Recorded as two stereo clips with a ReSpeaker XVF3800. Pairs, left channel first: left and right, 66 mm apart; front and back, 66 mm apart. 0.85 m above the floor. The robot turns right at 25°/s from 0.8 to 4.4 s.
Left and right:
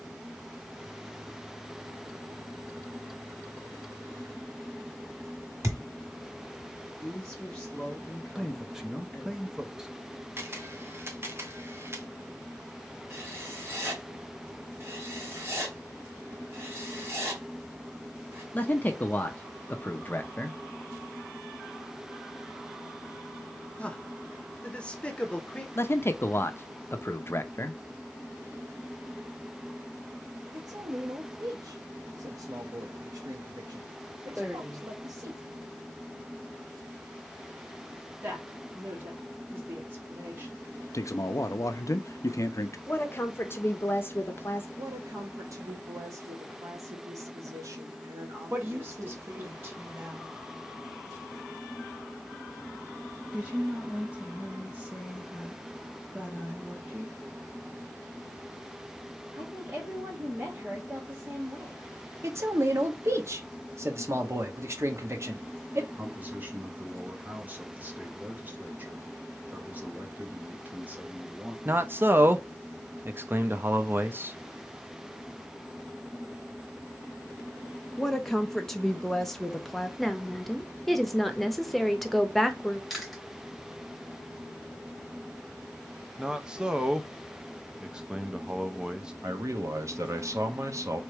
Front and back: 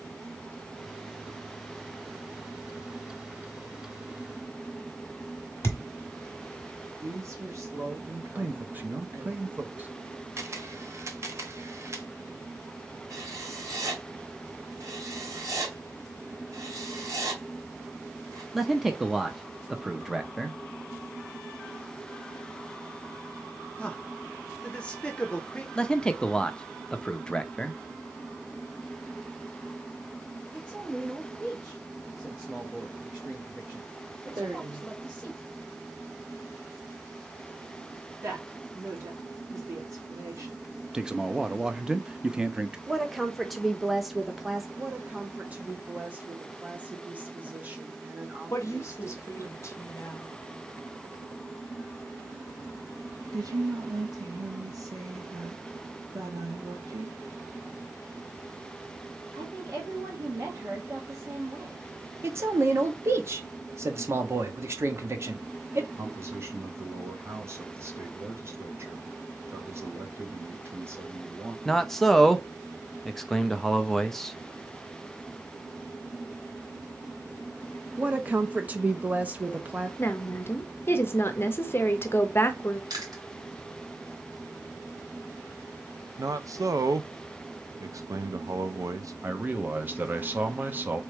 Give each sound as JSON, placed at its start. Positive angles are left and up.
{"t": 5.6, "sound": "a thud", "azimuth_deg": -50, "distance_m": 1.4}
{"t": 7.0, "sound": "a woman speaking", "azimuth_deg": 165, "distance_m": 1.4}
{"t": 8.3, "sound": "a man speaking", "azimuth_deg": -165, "distance_m": 0.8}
{"t": 10.4, "sound": "a camera shutter", "azimuth_deg": -135, "distance_m": 1.0}
{"t": 13.1, "sound": "writing", "azimuth_deg": -140, "distance_m": 2.0}
{"t": 18.5, "sound": "a man speaking", "azimuth_deg": 100, "distance_m": 0.6}
{"t": 23.8, "sound": "a man speaking", "azimuth_deg": 50, "distance_m": 0.9}
{"t": 25.8, "sound": "a man speaking", "azimuth_deg": 70, "distance_m": 0.6}
{"t": 30.5, "sound": "a man speaking", "azimuth_deg": -90, "distance_m": 1.0}
{"t": 34.3, "sound": "a woman speaking", "azimuth_deg": -160, "distance_m": 1.9}
{"t": 38.2, "sound": "a woman speaking", "azimuth_deg": -145, "distance_m": 2.0}
{"t": 40.9, "sound": "a man speaking", "azimuth_deg": 105, "distance_m": 0.6}
{"t": 42.9, "sound": "a woman speaking", "azimuth_deg": 95, "distance_m": 0.9}
{"t": 44.8, "sound": "a woman speaking", "azimuth_deg": -115, "distance_m": 1.3}
{"t": 48.5, "sound": "a woman speaking", "azimuth_deg": -40, "distance_m": 1.5}
{"t": 53.3, "sound": "a woman speaking", "azimuth_deg": -160, "distance_m": 1.3}
{"t": 59.3, "sound": "a woman speaking", "azimuth_deg": -145, "distance_m": 1.6}
{"t": 62.2, "sound": "a man speaking", "azimuth_deg": -130, "distance_m": 1.0}
{"t": 66.0, "sound": "a man speaking", "azimuth_deg": -145, "distance_m": 1.3}
{"t": 71.7, "sound": "a man speaking", "azimuth_deg": -80, "distance_m": 0.5}
{"t": 78.0, "sound": "a woman speaking", "azimuth_deg": 165, "distance_m": 0.6}
{"t": 80.0, "sound": "a woman speaking", "azimuth_deg": 5, "distance_m": 0.8}
{"t": 82.9, "sound": "chewing", "azimuth_deg": -175, "distance_m": 2.0}
{"t": 86.2, "sound": "a man speaking", "azimuth_deg": -165, "distance_m": 0.5}
{"t": 89.2, "sound": "a man speaking", "azimuth_deg": -120, "distance_m": 0.8}